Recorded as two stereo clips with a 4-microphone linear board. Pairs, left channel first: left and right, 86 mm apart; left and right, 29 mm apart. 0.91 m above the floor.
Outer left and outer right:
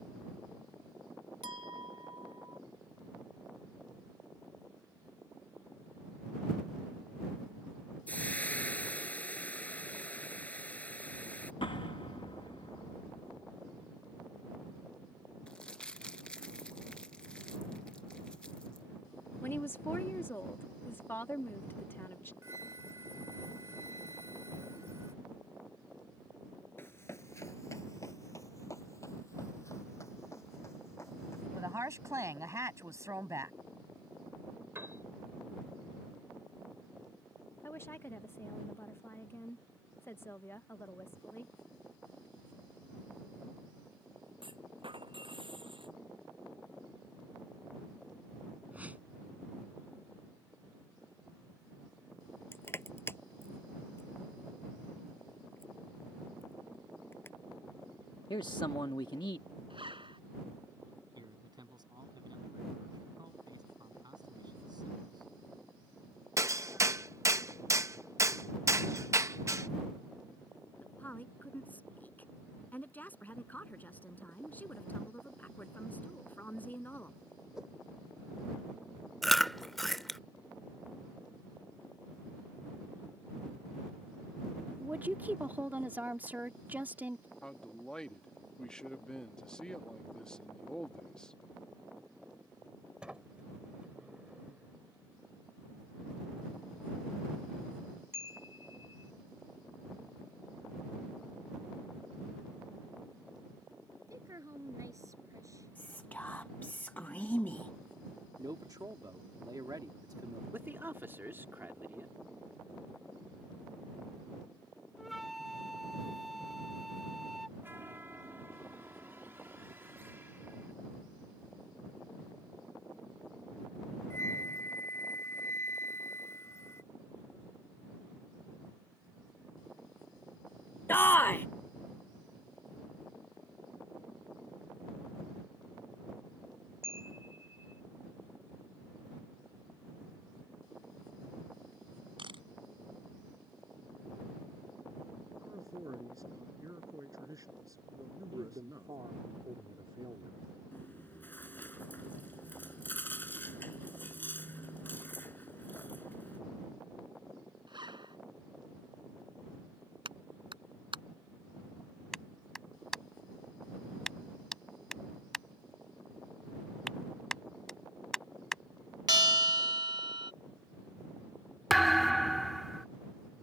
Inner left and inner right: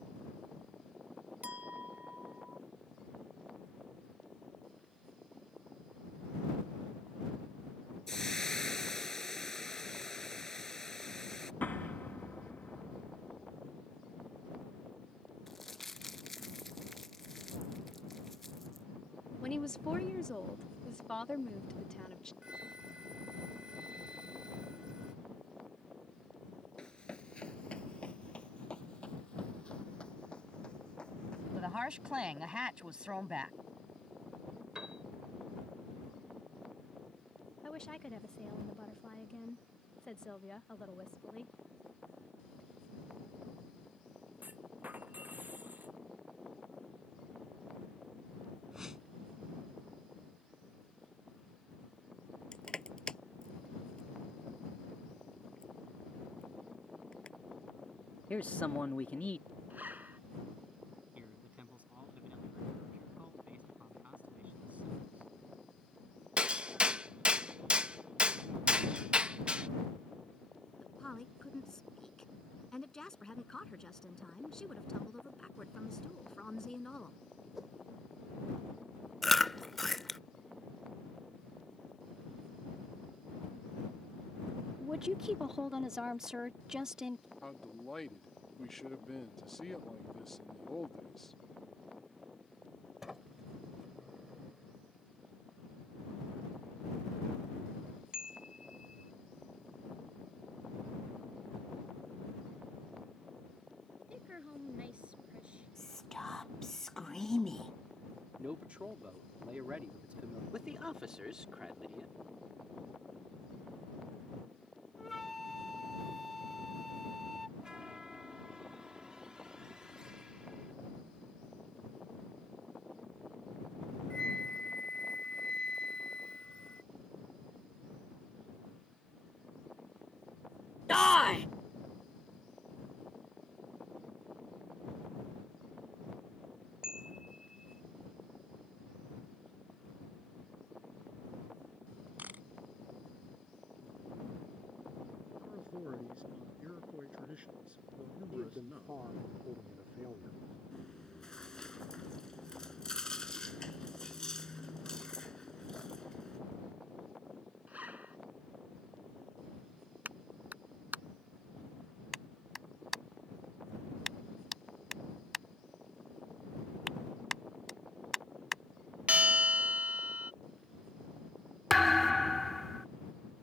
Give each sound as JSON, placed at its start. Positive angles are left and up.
{"t": 1.4, "sound": "a clink", "side_deg": -80}
{"t": 8.1, "sound": "frying", "side_deg": 20}
{"t": 11.6, "sound": "an explosion", "side_deg": 85}
{"t": 15.5, "sound": "crumpling", "side_deg": 10}
{"t": 19.4, "sound": "a woman speaking", "side_deg": 25}
{"t": 22.4, "sound": "a flute", "side_deg": -35}
{"t": 26.8, "sound": "running footsteps", "side_deg": 30}
{"t": 31.5, "sound": "a woman speaking", "side_deg": -35}
{"t": 34.8, "sound": "a piano", "side_deg": -25}
{"t": 37.6, "sound": "a woman speaking", "side_deg": 30}
{"t": 44.4, "sound": "a clunk", "side_deg": -85}
{"t": 48.7, "sound": "a whoosh", "side_deg": -15}
{"t": 52.5, "sound": "crushing", "side_deg": 30}
{"t": 58.3, "sound": "a man speaking", "side_deg": 60}
{"t": 59.7, "sound": "a zipper", "side_deg": -80}
{"t": 61.1, "sound": "a man speaking", "side_deg": -55}
{"t": 66.4, "sound": "hammering", "side_deg": -35}
{"t": 70.8, "sound": "a woman speaking", "side_deg": 20}
{"t": 77.5, "sound": "a whoosh", "side_deg": -5}
{"t": 79.2, "sound": "chewing", "side_deg": 0}
{"t": 84.8, "sound": "a woman speaking", "side_deg": -20}
{"t": 87.4, "sound": "a man speaking", "side_deg": 10}
{"t": 93.0, "sound": "a sliding door", "side_deg": -10}
{"t": 98.1, "sound": "a chime", "side_deg": -30}
{"t": 104.1, "sound": "a woman speaking", "side_deg": -40}
{"t": 105.8, "sound": "whispering", "side_deg": 20}
{"t": 108.4, "sound": "a man speaking", "side_deg": -50}
{"t": 110.5, "sound": "a man speaking", "side_deg": -25}
{"t": 115.0, "sound": "a flute", "side_deg": 0}
{"t": 117.6, "sound": "a chime", "side_deg": -25}
{"t": 124.1, "sound": "a flute", "side_deg": 35}
{"t": 130.9, "sound": "a shout", "side_deg": 25}
{"t": 136.8, "sound": "a chime", "side_deg": -30}
{"t": 142.2, "sound": "a camera shutter", "side_deg": -85}
{"t": 145.4, "sound": "a man speaking", "side_deg": -45}
{"t": 148.3, "sound": "a man speaking", "side_deg": -75}
{"t": 150.7, "sound": "chewing", "side_deg": 25}
{"t": 157.7, "sound": "a zipper", "side_deg": -65}
{"t": 160.1, "sound": "a clap", "side_deg": -80}
{"t": 162.1, "sound": "a clap", "side_deg": 5}
{"t": 169.1, "sound": "a bell", "side_deg": -55}
{"t": 171.7, "sound": "a thud", "side_deg": 0}